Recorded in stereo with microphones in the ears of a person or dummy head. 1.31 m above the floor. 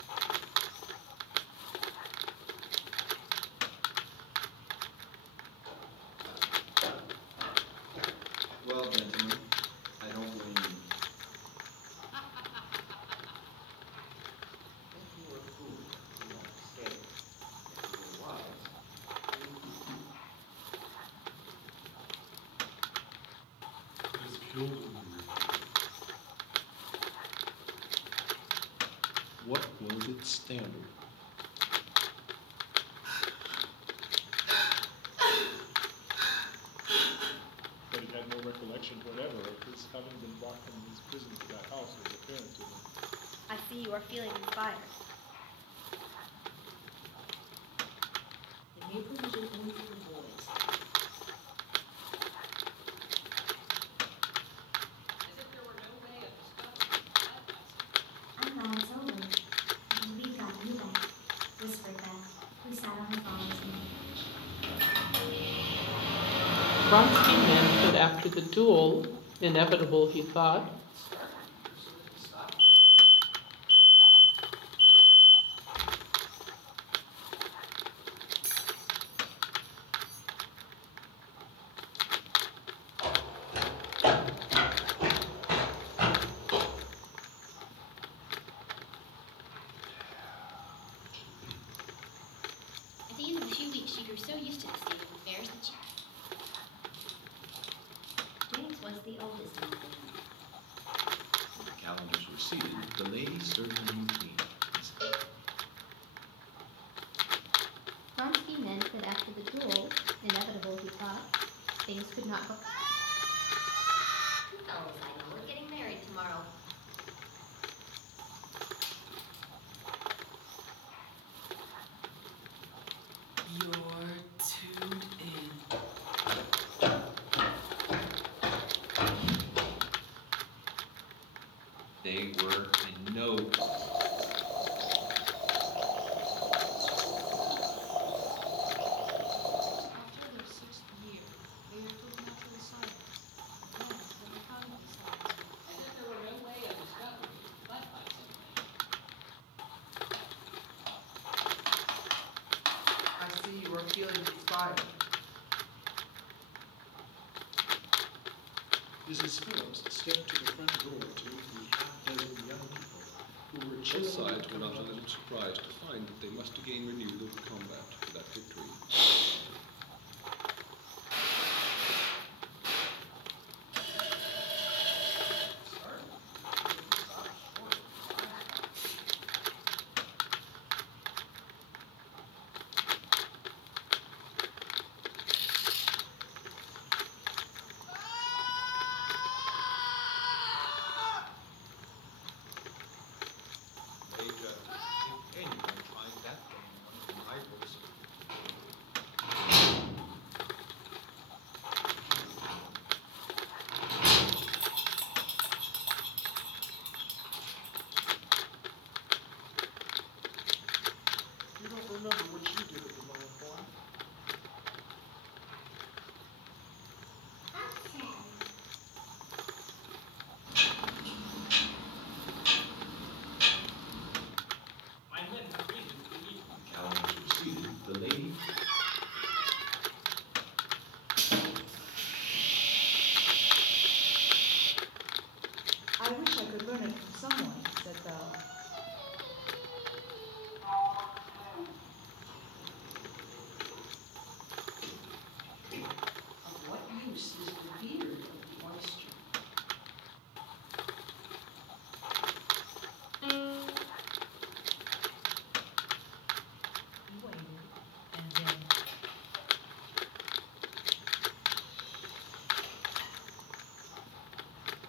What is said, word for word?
Well, gentlemen, I don't blame you. If you were a fool, you won't stay. If you were wise, you would. He's killed him. What was its standard? But he had no recollection whatever of his having been brought from his prison to that house as a parent to him. I see you are feeling inspired. They made provision only for the boys. As if there were no way of discovering that lesson. I thought it's over. We've got you back, whispered Beth, who sat on her father's knee. Vronsky meant that after the duel, inevitable, he thought, at the end of a few weeks, she grew so used to the state of affairs that she was the oldest in the family. When the calendars were seated, the ladies served the routine. Vronsky meant that after the duel, inevitable, he thought, things could not go. Oh, I know, we're getting married tomorrow. You're tuned in. They were in no After their sixth year, they were told natural science. Then they were found science. As if there were no way of discovering but by simulation. I see you are feeling inspired. Missus Phillips stepped to the front door to meet the half-dozen young people who were both sides were not a little surprised to find that they must again renew the combat for that victory. Remember what you did at the moment, boy. My men have reason to believe. Calendars were seated, the lady. I wish I could learn it from someone, said Belle.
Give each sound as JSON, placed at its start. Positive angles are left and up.
{"t": 5.7, "sound": "footsteps", "side_deg": -50, "distance_m": 2.5}
{"t": 8.6, "sound": "a man speaking", "side_deg": -70, "distance_m": 0.9}
{"t": 12.1, "sound": "laughter", "side_deg": 65, "distance_m": 1.1}
{"t": 14.9, "sound": "a man speaking", "side_deg": -45, "distance_m": 1.1}
{"t": 19.6, "sound": "tapping", "side_deg": 25, "distance_m": 3.5}
{"t": 24.1, "sound": "a man speaking", "side_deg": 30, "distance_m": 3.5}
{"t": 29.4, "sound": "a man speaking", "side_deg": 40, "distance_m": 0.8}
{"t": 33.0, "sound": "crying", "side_deg": -75, "distance_m": 1.3}
{"t": 37.9, "sound": "a man speaking", "side_deg": 25, "distance_m": 0.7}
{"t": 43.5, "sound": "a woman speaking", "side_deg": 0, "distance_m": 1.0}
{"t": 48.8, "sound": "a woman speaking", "side_deg": 60, "distance_m": 1.8}
{"t": 55.2, "sound": "a man speaking", "side_deg": -70, "distance_m": 1.7}
{"t": 58.4, "sound": "a woman speaking", "side_deg": -55, "distance_m": 2.0}
{"t": 63.2, "sound": "a microwave", "side_deg": -25, "distance_m": 1.5}
{"t": 66.9, "sound": "a woman speaking", "side_deg": 25, "distance_m": 0.5}
{"t": 70.9, "sound": "a man speaking", "side_deg": -70, "distance_m": 3.5}
{"t": 72.6, "sound": "a fire alarm", "side_deg": 20, "distance_m": 2.5}
{"t": 75.8, "sound": "a door slam", "side_deg": -85, "distance_m": 3.5}
{"t": 78.4, "sound": "a bell", "side_deg": -75, "distance_m": 3.0}
{"t": 83.0, "sound": "footsteps", "side_deg": -35, "distance_m": 1.9}
{"t": 89.9, "sound": "whispering", "side_deg": -10, "distance_m": 1.9}
{"t": 93.1, "sound": "a woman speaking", "side_deg": 50, "distance_m": 1.3}
{"t": 95.8, "sound": "a camera shutter", "side_deg": -55, "distance_m": 1.1}
{"t": 98.5, "sound": "a woman speaking", "side_deg": 0, "distance_m": 1.8}
{"t": 101.5, "sound": "a man speaking", "side_deg": -75, "distance_m": 0.9}
{"t": 105.0, "sound": "a cowbell", "side_deg": -55, "distance_m": 2.0}
{"t": 108.2, "sound": "a woman speaking", "side_deg": -60, "distance_m": 0.5}
{"t": 112.6, "sound": "a shout", "side_deg": -80, "distance_m": 1.2}
{"t": 114.5, "sound": "a woman speaking", "side_deg": 55, "distance_m": 2.5}
{"t": 118.3, "sound": "crushing", "side_deg": 40, "distance_m": 2.5}
{"t": 123.5, "sound": "a woman speaking", "side_deg": -60, "distance_m": 0.6}
{"t": 125.7, "sound": "footsteps", "side_deg": 50, "distance_m": 2.0}
{"t": 129.1, "sound": "a thud", "side_deg": -20, "distance_m": 1.9}
{"t": 132.0, "sound": "a man speaking", "side_deg": -40, "distance_m": 0.9}
{"t": 133.6, "sound": "boiling", "side_deg": -30, "distance_m": 0.9}
{"t": 139.9, "sound": "a woman speaking", "side_deg": -80, "distance_m": 0.9}
{"t": 145.7, "sound": "a man speaking", "side_deg": -65, "distance_m": 1.5}
{"t": 150.1, "sound": "typing on a keyboard", "side_deg": -45, "distance_m": 0.6}
{"t": 153.2, "sound": "a woman speaking", "side_deg": -65, "distance_m": 1.2}
{"t": 159.1, "sound": "a man speaking", "side_deg": 40, "distance_m": 1.2}
{"t": 163.9, "sound": "a man speaking", "side_deg": -40, "distance_m": 0.5}
{"t": 168.9, "sound": "breathing", "side_deg": -65, "distance_m": 3.5}
{"t": 171.1, "sound": "a gunshot", "side_deg": -50, "distance_m": 2.0}
{"t": 173.7, "sound": "a running tap", "side_deg": -45, "distance_m": 1.3}
{"t": 175.6, "sound": "a man speaking", "side_deg": -45, "distance_m": 1.7}
{"t": 178.7, "sound": "tape being pulled", "side_deg": -60, "distance_m": 3.0}
{"t": 185.3, "sound": "tearing paper", "side_deg": 60, "distance_m": 1.4}
{"t": 187.9, "sound": "a shout", "side_deg": 25, "distance_m": 1.5}
{"t": 194.1, "sound": "a man speaking", "side_deg": 75, "distance_m": 0.8}
{"t": 198.3, "sound": "a rattle", "side_deg": -45, "distance_m": 1.8}
{"t": 204.3, "sound": "cutlery clinking", "side_deg": 0, "distance_m": 1.7}
{"t": 207.2, "sound": "a pop", "side_deg": -80, "distance_m": 3.5}
{"t": 211.6, "sound": "a woman speaking", "side_deg": -5, "distance_m": 1.1}
{"t": 217.5, "sound": "a child speaking", "side_deg": -5, "distance_m": 1.2}
{"t": 220.5, "sound": "ticking", "side_deg": -80, "distance_m": 3.5}
{"t": 225.1, "sound": "a man speaking", "side_deg": 40, "distance_m": 3.0}
{"t": 226.4, "sound": "a man speaking", "side_deg": -80, "distance_m": 3.0}
{"t": 228.4, "sound": "a squeak", "side_deg": -75, "distance_m": 0.5}
{"t": 231.2, "sound": "sawing", "side_deg": -30, "distance_m": 0.6}
{"t": 236.0, "sound": "a woman speaking", "side_deg": -25, "distance_m": 0.8}
{"t": 238.2, "sound": "singing", "side_deg": -65, "distance_m": 1.0}
{"t": 240.6, "sound": "a sliding door", "side_deg": -5, "distance_m": 1.7}
{"t": 246.4, "sound": "a woman speaking", "side_deg": -55, "distance_m": 2.5}
{"t": 253.2, "sound": "a piano", "side_deg": 65, "distance_m": 1.3}
{"t": 257.1, "sound": "a woman speaking", "side_deg": 80, "distance_m": 1.0}
{"t": 258.8, "sound": "a squeak", "side_deg": 25, "distance_m": 0.7}